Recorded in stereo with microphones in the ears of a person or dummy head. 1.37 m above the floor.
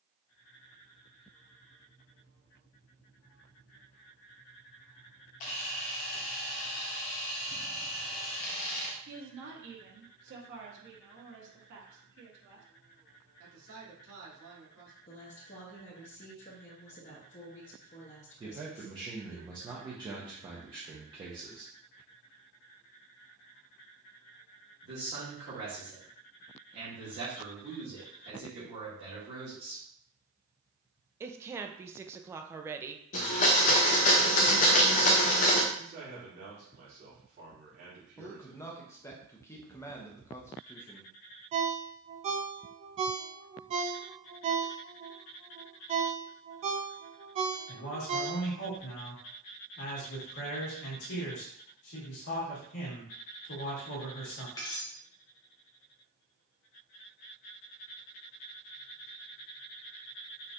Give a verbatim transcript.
He is not even, so far as we know, or as the facts appear to us. At the sight of ties lying across the last flogging I received from him was about four weeks before last The effect of Christmas. machinery must not be judged by the extreme cases. The sun caresses it, and the zephyr woos it as if it were a bed of roses. It can't be six o'clock already. Since I have announced myself a farmer and a People could Puritan, not expect to keep command of the Constitution. It was her only hope now, as with prayers and tears she besought of him to watch over her son.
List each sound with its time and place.
5.4 s a camera shutter: 35° left (ahead or behind), 0.7 m
9.1 s a woman speaking: 70° right (ahead or behind), 1.4 m
13.4 s a man speaking: 75° right (ahead or behind), 3 m
15.1 s a woman speaking: 35° left (ahead or behind), 1.1 m
18.4 s a man speaking: 20° right (ahead or behind), 0.8 m
24.8 s a man speaking: 60° right (ahead or behind), 2 m
31.2 s a woman speaking: 20° right (ahead or behind), 0.5 m
33.1 s a blender: 40° left (ahead or behind), 0.7 m
35.7 s a man speaking: 55° right (ahead or behind), 2.5 m
38.2 s a man speaking: 15° left (ahead or behind), 0.8 m
41.5 s a ringtone: 35° right (ahead or behind), 0.5 m
47.7 s a man speaking: 65° left (ahead or behind), 1.8 m
54.6 s cutlery clinking: 20° left (ahead or behind), 0.9 m